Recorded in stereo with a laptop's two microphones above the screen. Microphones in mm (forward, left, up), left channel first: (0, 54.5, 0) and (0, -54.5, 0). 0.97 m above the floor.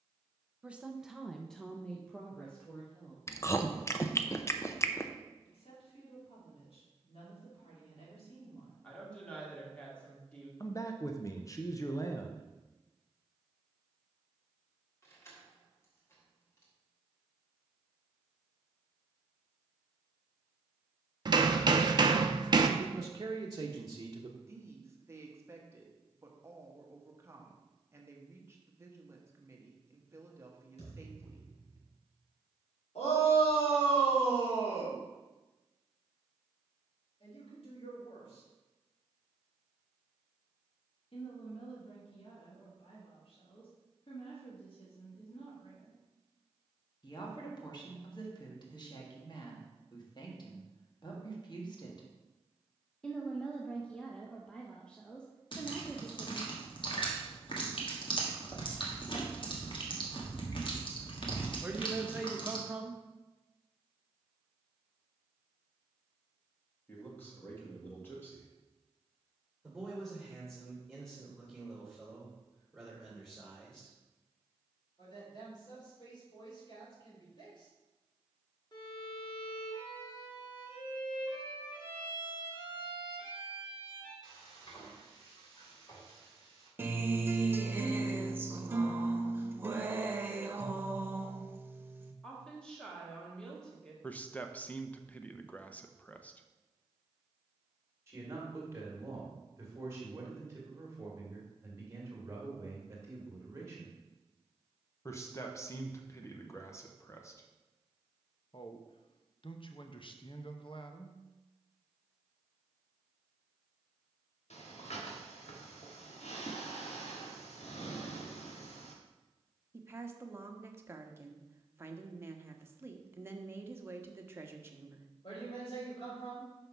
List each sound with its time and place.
0.6 s a woman speaking: 15° right (ahead or behind), 0.8 m; by 3.2 s 15° left (ahead or behind), 2 m
3.3 s chewing: 25° left (ahead or behind), 0.6 m
5.5 s a woman speaking: 60° left (ahead or behind), 3 m
8.8 s a woman speaking: 10° left (ahead or behind), 1.8 m
10.6 s a man speaking: 30° left (ahead or behind), 0.6 m
15.0 s keys jangling: 25° left (ahead or behind), 1.7 m
21.2 s hammering: 40° right (ahead or behind), 0.8 m
22.8 s a man speaking: 35° right (ahead or behind), 1.0 m
24.5 s a woman speaking: 25° right (ahead or behind), 1.1 m
30.8 s a thud: 85° left, 4 m
33.0 s a shout: 70° left (ahead or behind), 3.5 m
37.2 s a woman speaking: 65° left (ahead or behind), 3.5 m
41.1 s a woman speaking: 55° left (ahead or behind), 1.7 m
47.0 s a woman speaking: 40° left (ahead or behind), 1.5 m
53.0 s a woman speaking: 10° left (ahead or behind), 1.0 m
55.5 s dripping: 50° left (ahead or behind), 1.3 m
61.6 s a man speaking: 15° right (ahead or behind), 0.9 m
66.9 s a man speaking: 20° left (ahead or behind), 1.8 m
69.6 s a man speaking: centre (ahead or behind), 2.5 m
75.0 s a woman speaking: 50° left (ahead or behind), 4 m
78.7 s a violin: 45° left (ahead or behind), 1.7 m
84.2 s frying: 40° left (ahead or behind), 3.5 m
86.8 s a guitar: 20° right (ahead or behind), 0.7 m
92.2 s a woman speaking: 10° left (ahead or behind), 1.7 m
94.0 s a man speaking: 15° left (ahead or behind), 0.8 m
98.1 s a man speaking: 25° right (ahead or behind), 1.9 m
105.0 s a man speaking: 25° left (ahead or behind), 0.9 m
108.5 s a man speaking: 50° left (ahead or behind), 0.8 m
114.5 s breathing: 80° left, 1.2 m
119.7 s a woman speaking: 20° right (ahead or behind), 1.1 m
125.2 s a man speaking: 60° left (ahead or behind), 3.5 m